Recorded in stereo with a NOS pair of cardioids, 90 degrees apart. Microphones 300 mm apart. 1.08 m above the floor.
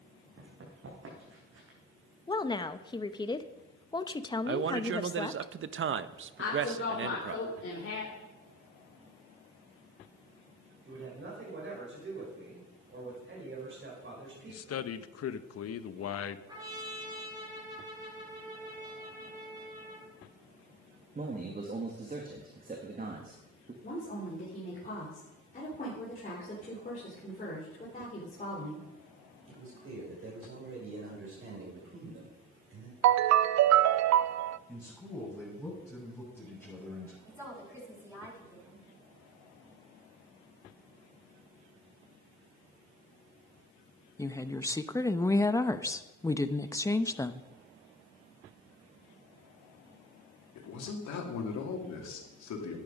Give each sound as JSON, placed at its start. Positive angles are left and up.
{"t": 0.4, "sound": "running footsteps", "azimuth_deg": -45, "distance_m": 5.5}
{"t": 2.3, "sound": "a woman speaking", "azimuth_deg": 15, "distance_m": 0.9}
{"t": 4.5, "sound": "a man speaking", "azimuth_deg": -45, "distance_m": 0.8}
{"t": 6.4, "sound": "a woman speaking", "azimuth_deg": 40, "distance_m": 3.0}
{"t": 10.8, "sound": "a man speaking", "azimuth_deg": -40, "distance_m": 5.0}
{"t": 14.5, "sound": "a man speaking", "azimuth_deg": 55, "distance_m": 1.0}
{"t": 16.5, "sound": "a trumpet", "azimuth_deg": -15, "distance_m": 6.5}
{"t": 21.1, "sound": "a man speaking", "azimuth_deg": -30, "distance_m": 1.8}
{"t": 23.8, "sound": "a woman speaking", "azimuth_deg": 25, "distance_m": 4.0}
{"t": 29.5, "sound": "a man speaking", "azimuth_deg": -45, "distance_m": 6.0}
{"t": 33.0, "sound": "a ringtone", "azimuth_deg": -65, "distance_m": 0.5}
{"t": 34.7, "sound": "a man speaking", "azimuth_deg": 5, "distance_m": 8.0}
{"t": 37.3, "sound": "a woman speaking", "azimuth_deg": -5, "distance_m": 8.0}
{"t": 44.2, "sound": "a woman speaking", "azimuth_deg": 10, "distance_m": 0.8}
{"t": 50.5, "sound": "a man speaking", "azimuth_deg": 70, "distance_m": 3.0}